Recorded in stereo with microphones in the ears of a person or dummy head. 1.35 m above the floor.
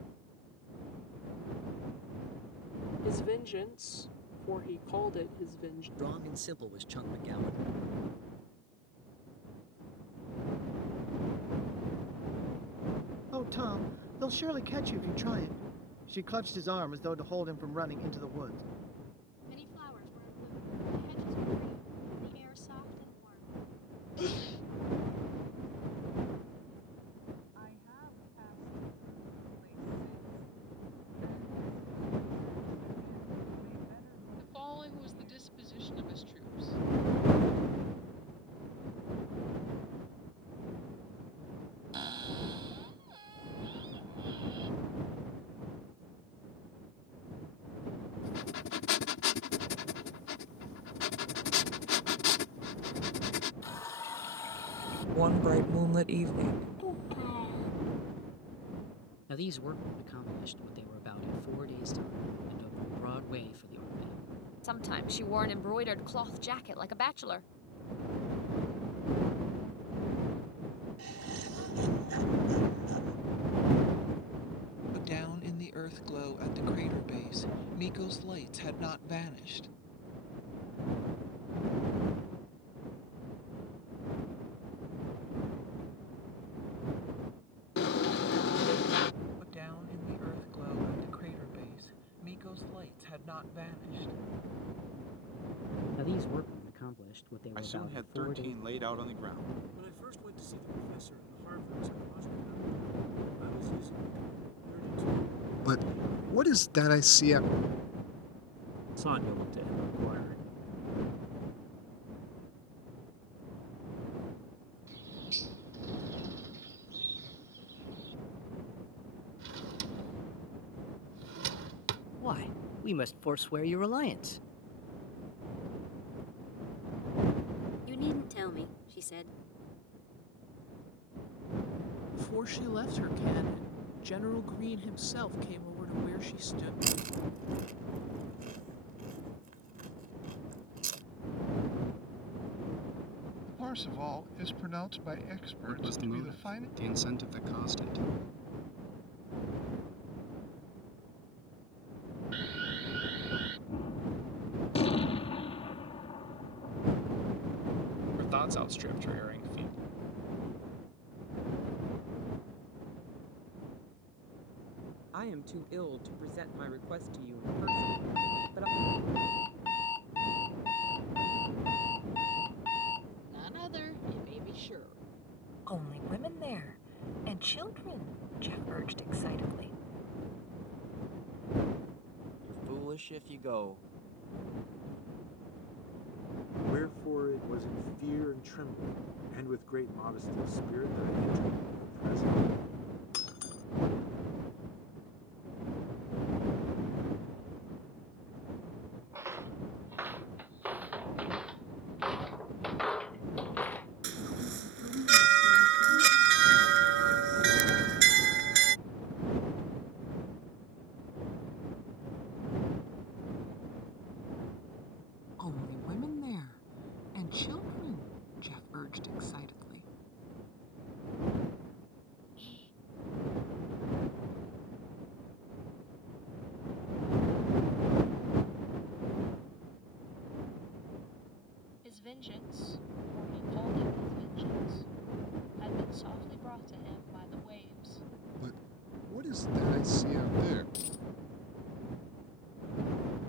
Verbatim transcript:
his vengeance, for he called it his vengeance. Strong and simple was Chunk McGowan. Oh, Tom, they'll surely catch you if you try it. She clutched his arm as though to hold him from running into the woods. Many flowers were in bloom, the hedges were green, and the air soft and warm. I have passed through the place since. The following was the disposition of his troops. One bright moonlit evening. Now these workmen accomplished what they were about in four days' time and opened a broad way for the army. Sometimes she wore an embroidered cloth jacket like a bachelor. But down in the earth glow at the crater base, Miko's lights had not vanished. Now these workmen accomplished what they were I soon about had thirteen days. Laid out on the ground. When I first went to see the professor in the Harvard psychological lab, I was using it. But what is that I see at... Sonya looked at him inquiring. Why? We must forswear your alliance. You needn't tell me, she said. Before she left her cannon, General Green himself came over to where she stood. Parseval is pronounced by experts to be the finest. The incentive that caused it. Outstripped her erring feet. I am too ill to present my request to you in person, but I... None other, you may be sure. Only women there, and children, Jeff urged excitedly. You're foolish if you go. Wherefore it was in fear and trembling, and with great modesty of spirit that I entered the presence. Vengeance, or he called it his vengeance, had been softly brought to him by the waves. But what is that I see out there?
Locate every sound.
3.0 s a woman speaking: 50° left (ahead or behind)
6.0 s a man speaking: 60° right (ahead or behind)
13.3 s a man speaking: 10° right (ahead or behind)
19.5 s a woman speaking: 85° left
24.2 s a sneeze: 50° left (ahead or behind)
27.6 s a woman speaking: 60° right (ahead or behind)
34.4 s a woman speaking: centre (ahead or behind)
41.9 s a cupboard door: 25° right (ahead or behind)
48.2 s breathing: 65° left (ahead or behind)
53.6 s a running tap: 20° left (ahead or behind)
55.1 s a woman speaking: 45° right (ahead or behind)
56.8 s a child speaking: 30° left (ahead or behind)
59.3 s a man speaking: 80° left
64.6 s a woman speaking: 50° left (ahead or behind)
71.0 s laughter: 85° right
74.9 s a woman speaking: 55° left (ahead or behind)
87.8 s a sliding door: 60° left (ahead or behind)
89.4 s a woman speaking: 10° right (ahead or behind)
96.0 s a man speaking: 50° left (ahead or behind)
97.5 s a man speaking: 25° right (ahead or behind)
99.8 s a man speaking: 65° right (ahead or behind)
105.7 s a man speaking: 75° left (ahead or behind)
109.0 s a man speaking: 85° right
114.9 s a bird: 15° right (ahead or behind)
119.4 s a drawer: 70° right (ahead or behind)
122.2 s a man speaking: 40° left (ahead or behind)
127.9 s a woman speaking: 60° left (ahead or behind)
132.1 s a woman speaking: 60° left (ahead or behind)
136.8 s chewing: 40° right (ahead or behind)
143.5 s a man speaking: centre (ahead or behind)
145.7 s a man speaking: 60° right (ahead or behind)
152.3 s an alarm: 80° right
153.7 s a gunshot: 30° left (ahead or behind)
158.2 s a man speaking: 60° right (ahead or behind)
165.1 s a woman speaking: 55° right (ahead or behind)
167.7 s an alarm clock: 20° left (ahead or behind)
173.2 s a woman speaking: 40° right (ahead or behind)
175.7 s a woman speaking: 10° left (ahead or behind)
182.4 s a man speaking: 35° right (ahead or behind)
186.7 s a man speaking: 60° left (ahead or behind)
193.1 s breaking glass: 60° left (ahead or behind)
199.1 s footsteps: 15° right (ahead or behind); by 203.9 s 10° left (ahead or behind)
204.0 s a chime: 60° right (ahead or behind)
215.4 s a woman speaking: 20° left (ahead or behind)
222.4 s whispering: 5° left (ahead or behind)
231.8 s a woman speaking: centre (ahead or behind)
238.4 s a man speaking: 40° right (ahead or behind)
240.7 s a dropped coin: 50° left (ahead or behind)